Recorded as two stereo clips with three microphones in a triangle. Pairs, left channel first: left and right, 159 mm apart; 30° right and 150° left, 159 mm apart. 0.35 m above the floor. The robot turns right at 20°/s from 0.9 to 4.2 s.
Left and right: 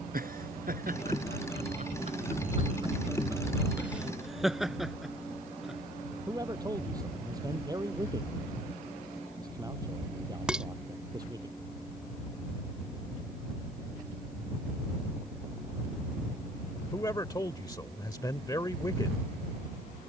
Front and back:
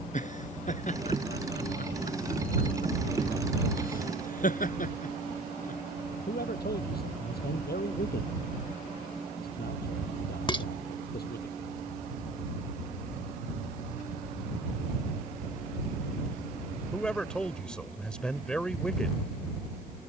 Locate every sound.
0.1 s laughter: 70° right; by 5.8 s straight ahead
6.3 s a man speaking: 25° right
10.5 s dishes clattering: 10° right
16.9 s a man speaking: 50° left